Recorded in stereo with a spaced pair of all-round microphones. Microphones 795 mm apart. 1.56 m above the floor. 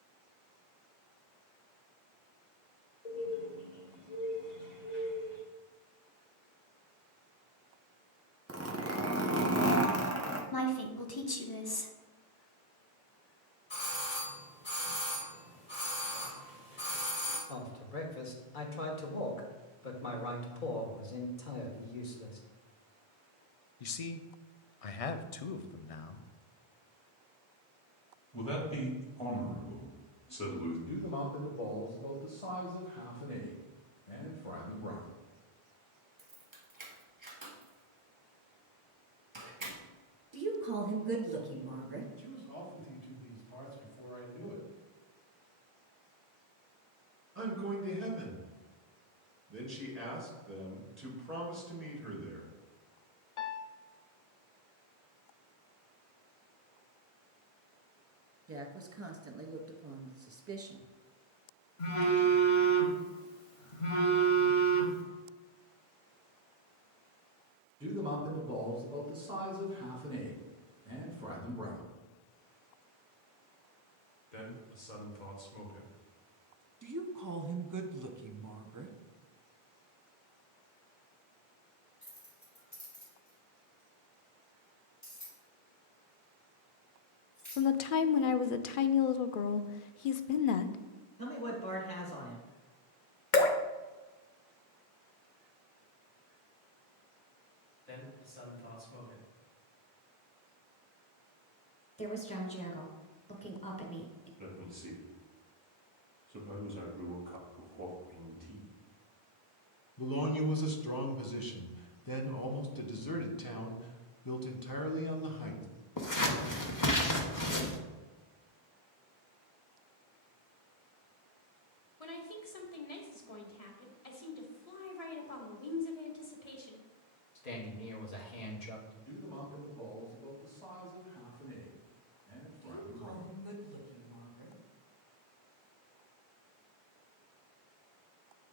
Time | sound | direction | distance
3.0 | a bird | 55° left (ahead or behind) | 1.9 m
8.5 | a zipper | 20° right (ahead or behind) | 0.7 m
10.5 | a woman speaking | 30° left (ahead or behind) | 0.8 m
13.7 | a doorbell | 65° left (ahead or behind) | 2.5 m
17.5 | a man speaking | 75° left (ahead or behind) | 1.3 m
23.8 | a man speaking | 50° left (ahead or behind) | 0.5 m
28.3 | a man speaking | 5° left (ahead or behind) | 2 m
30.9 | a man speaking | 40° left (ahead or behind) | 1.0 m
36.2 | keys jangling | 35° right (ahead or behind) | 1.5 m
40.3 | a woman speaking | 25° right (ahead or behind) | 1.7 m
42.2 | a man speaking | 45° left (ahead or behind) | 2.5 m
47.4 | a man speaking | 15° right (ahead or behind) | 2.5 m
53.4 | a piano | 65° left (ahead or behind) | 0.6 m
58.5 | a woman speaking | 20° right (ahead or behind) | 0.8 m
61.8 | a phone buzzing | 40° left (ahead or behind) | 1.2 m
67.8 | a man speaking | 5° right (ahead or behind) | 2 m
74.3 | a man speaking | 65° left (ahead or behind) | 1.4 m
76.8 | a woman speaking | 25° right (ahead or behind) | 0.5 m
82.0 | keys jangling | 20° left (ahead or behind) | 2.5 m
87.6 | a woman speaking | 85° left | 0.7 m
91.2 | a man speaking | 10° left (ahead or behind) | 1.2 m
93.3 | dripping | 65° left (ahead or behind) | 0.8 m
97.9 | a man speaking | 15° left (ahead or behind) | 3 m
102.0 | a woman speaking | 10° left (ahead or behind) | 1.2 m
104.4 | a man speaking | 20° right (ahead or behind) | 2.5 m
110.0 | a man speaking | 25° left (ahead or behind) | 0.9 m
116.0 | scissors | 25° left (ahead or behind) | 0.8 m
122.0 | a woman speaking | 45° left (ahead or behind) | 1.2 m
127.3 | a man speaking | 85° left | 1.6 m
129.1 | a man speaking | 5° left (ahead or behind) | 2.5 m
132.6 | a woman speaking | 25° left (ahead or behind) | 1.7 m